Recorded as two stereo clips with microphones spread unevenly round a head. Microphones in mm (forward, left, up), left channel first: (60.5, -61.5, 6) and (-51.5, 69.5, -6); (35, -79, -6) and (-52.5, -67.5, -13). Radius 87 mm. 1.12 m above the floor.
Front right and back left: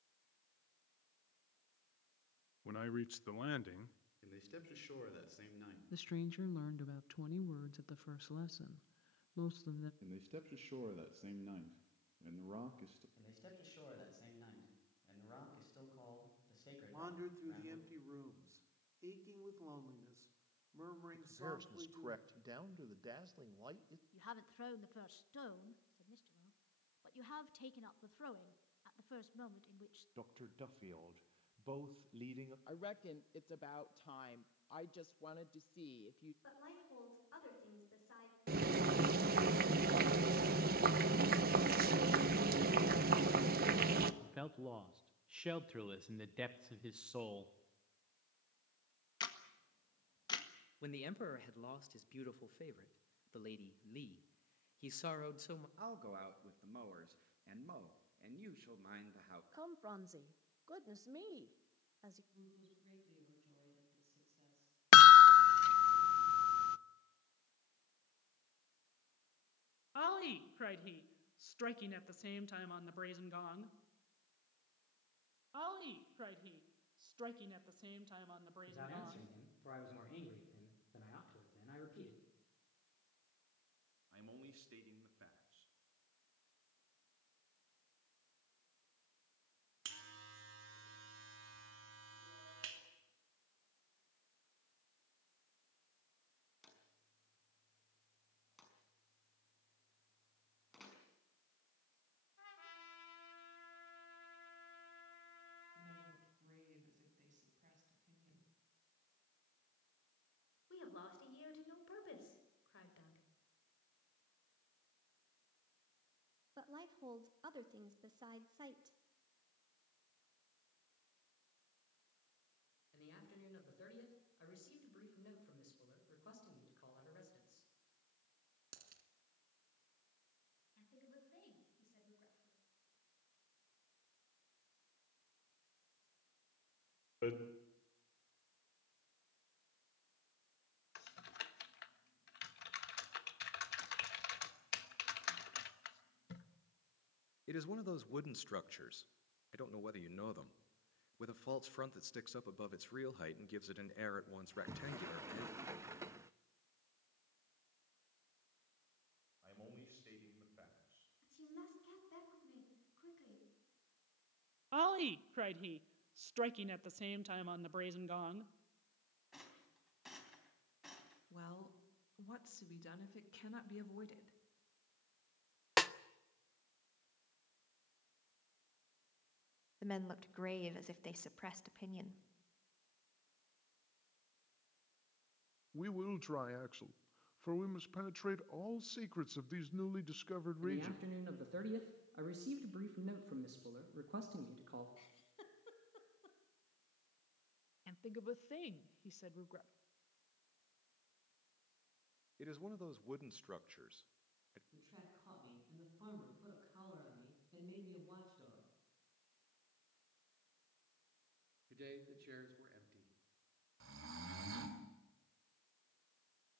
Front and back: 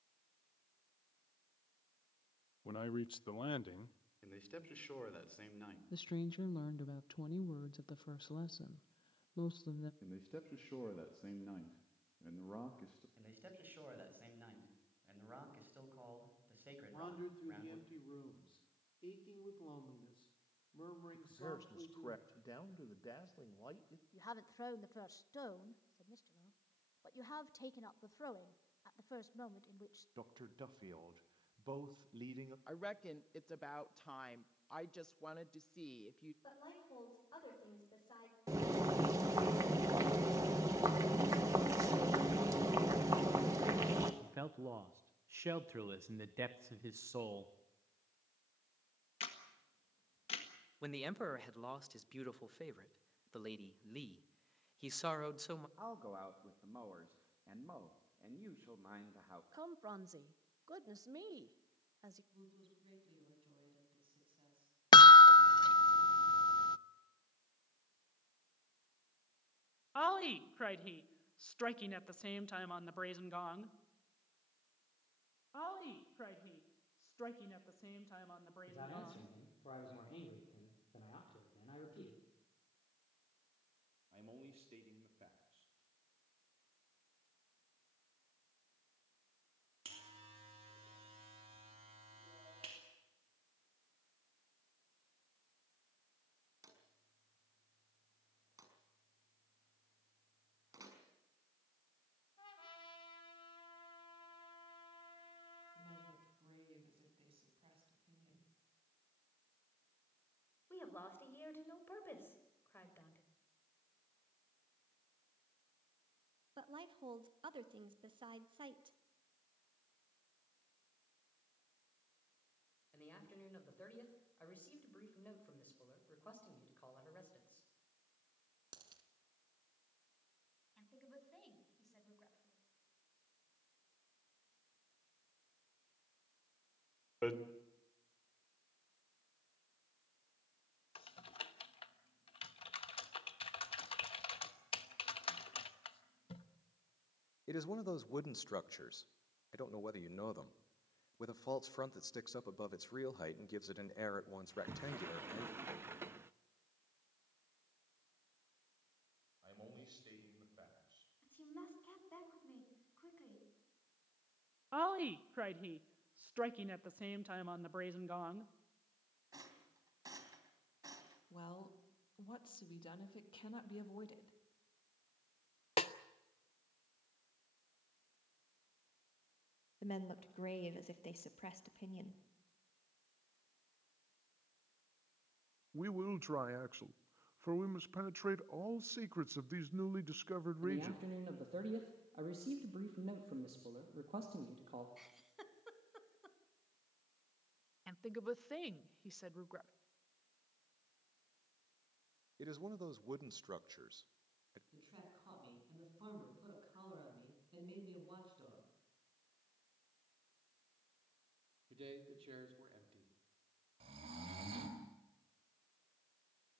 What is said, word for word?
When I reached the landing, And they stepped ashore that same night. The stranger learned about twenty words at the first lesson. Most of them. And they stepped ashore that same night, and the rock is still. And they stepped ashore that same night, and the rock is still called the Sacred Rock. Wandered through the empty rooms, aching with loneliness, murmuring softly. Comparison is correct, down to the dazzling light. You haven't thrown the first stone, said Mister Lowe, but you have taken up the throwing at the first moment in which Doctor Duffield, both leading. I reckon it's about time. I just wanted to see if you. But life holds other things besides. He felt lost, shelterless in the depths of his soul. When the emperor had lost his beautiful favorite, the Lady Li, he sorrowed so much. I'll go out with the mowers and mow, and you shall mind the house. Come, Phronsie. Goodness me. As he Ruth was greatly overjoyed at his success. Ollie! Cried he, striking at the same time on the brazen gong. Ollie! Cried he, striking at the same time on the brazen gong. Without answering him, for I was more angry at him than I ought to have been, I repeated. I am only stating the facts. The men looked grave as if they suppressed opinion. We have lost a year to no purpose, cried Duncan. But life holds other things besides sight. In the afternoon of the thirtieth, I received a brief note from Miss Fuller requesting me to call at her residence. Can't think of a thing, he said regretfully. Good. It is one of those wooden structures. I don't know whether you know them. With a false front that sticks up above its real height and gives it an air at once rectangular and... I am only stating the facts. But you must get back with me, quickly. Ollie! Cried he, striking at the same time on the brazen gong. Well, what's to be done if it cannot be avoided? The men looked grave as if they suppressed opinion. We will try, Axel, for we must penetrate all secrets of these newly discovered regions. In the afternoon of the thirtieth, I received a brief note from Miss Fuller requesting me to call. Can't think of a thing, he said regretfully. It is one of those wooden structures. The track caught me, and the farmer put a collar on me and made me a watchdog. Today the chairs were empty.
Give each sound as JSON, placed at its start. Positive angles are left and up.
{"t": 2.6, "sound": "a man speaking", "azimuth_deg": -35, "distance_m": 0.5}
{"t": 4.2, "sound": "a man speaking", "azimuth_deg": -80, "distance_m": 3.5}
{"t": 5.9, "sound": "a woman speaking", "azimuth_deg": -45, "distance_m": 0.6}
{"t": 10.0, "sound": "a man speaking", "azimuth_deg": 75, "distance_m": 1.4}
{"t": 13.2, "sound": "a man speaking", "azimuth_deg": -120, "distance_m": 7.0}
{"t": 16.8, "sound": "a man speaking", "azimuth_deg": 55, "distance_m": 2.5}
{"t": 21.1, "sound": "a man speaking", "azimuth_deg": 65, "distance_m": 1.2}
{"t": 24.1, "sound": "a woman speaking", "azimuth_deg": -60, "distance_m": 1.2}
{"t": 30.2, "sound": "a man speaking", "azimuth_deg": -175, "distance_m": 1.2}
{"t": 32.7, "sound": "a woman speaking", "azimuth_deg": -90, "distance_m": 0.6}
{"t": 36.4, "sound": "a woman speaking", "azimuth_deg": -40, "distance_m": 6.0}
{"t": 38.5, "sound": "boiling", "azimuth_deg": 110, "distance_m": 0.9}
{"t": 44.2, "sound": "a man speaking", "azimuth_deg": -150, "distance_m": 0.9}
{"t": 49.2, "sound": "a camera shutter", "azimuth_deg": 20, "distance_m": 1.7}
{"t": 50.8, "sound": "a man speaking", "azimuth_deg": -95, "distance_m": 1.0}
{"t": 55.8, "sound": "a man speaking", "azimuth_deg": 95, "distance_m": 1.4}
{"t": 59.5, "sound": "a woman speaking", "azimuth_deg": -170, "distance_m": 0.8}
{"t": 62.3, "sound": "a woman speaking", "azimuth_deg": -175, "distance_m": 7.5}
{"t": 64.9, "sound": "a chime", "azimuth_deg": -50, "distance_m": 0.6}
{"t": 70.0, "sound": "a woman speaking", "azimuth_deg": -85, "distance_m": 1.4}
{"t": 75.5, "sound": "a woman speaking", "azimuth_deg": 65, "distance_m": 1.8}
{"t": 78.7, "sound": "a man speaking", "azimuth_deg": -10, "distance_m": 3.5}
{"t": 84.1, "sound": "a man speaking", "azimuth_deg": 120, "distance_m": 1.9}
{"t": 89.8, "sound": "a buzzer", "azimuth_deg": 120, "distance_m": 3.0}
{"t": 96.6, "sound": "a drawer", "azimuth_deg": -140, "distance_m": 6.0}
{"t": 102.4, "sound": "a trumpet", "azimuth_deg": -30, "distance_m": 4.5}
{"t": 105.8, "sound": "a woman speaking", "azimuth_deg": 180, "distance_m": 8.0}
{"t": 110.7, "sound": "a woman speaking", "azimuth_deg": -70, "distance_m": 5.5}
{"t": 116.6, "sound": "a woman speaking", "azimuth_deg": -160, "distance_m": 1.2}
{"t": 122.9, "sound": "a man speaking", "azimuth_deg": -80, "distance_m": 5.0}
{"t": 128.7, "sound": "a dropped coin", "azimuth_deg": 155, "distance_m": 1.5}
{"t": 130.8, "sound": "a woman speaking", "azimuth_deg": -95, "distance_m": 7.0}
{"t": 137.2, "sound": "hammering", "azimuth_deg": -90, "distance_m": 2.5}
{"t": 140.9, "sound": "typing on a keyboard", "azimuth_deg": -20, "distance_m": 1.1}
{"t": 147.5, "sound": "a man speaking", "azimuth_deg": -55, "distance_m": 0.9}
{"t": 154.5, "sound": "a sliding door", "azimuth_deg": 180, "distance_m": 0.5}
{"t": 159.4, "sound": "a man speaking", "azimuth_deg": -150, "distance_m": 7.0}
{"t": 161.2, "sound": "a woman speaking", "azimuth_deg": -80, "distance_m": 9.0}
{"t": 164.7, "sound": "a woman speaking", "azimuth_deg": 105, "distance_m": 0.5}
{"t": 169.3, "sound": "a rattle", "azimuth_deg": -140, "distance_m": 3.5}
{"t": 171.3, "sound": "a woman speaking", "azimuth_deg": -30, "distance_m": 2.0}
{"t": 175.8, "sound": "a snare drum", "azimuth_deg": 40, "distance_m": 0.5}
{"t": 179.8, "sound": "a woman speaking", "azimuth_deg": 35, "distance_m": 1.3}
{"t": 185.7, "sound": "a man speaking", "azimuth_deg": -140, "distance_m": 0.5}
{"t": 190.6, "sound": "a man speaking", "azimuth_deg": 155, "distance_m": 2.0}
{"t": 195.0, "sound": "a giggle", "azimuth_deg": -100, "distance_m": 1.7}
{"t": 197.9, "sound": "a woman speaking", "azimuth_deg": -100, "distance_m": 0.8}
{"t": 202.4, "sound": "a man speaking", "azimuth_deg": -145, "distance_m": 0.8}
{"t": 204.7, "sound": "a man speaking", "azimuth_deg": -160, "distance_m": 10.0}
{"t": 211.7, "sound": "a man speaking", "azimuth_deg": 165, "distance_m": 3.0}
{"t": 213.8, "sound": "snoring", "azimuth_deg": 145, "distance_m": 2.5}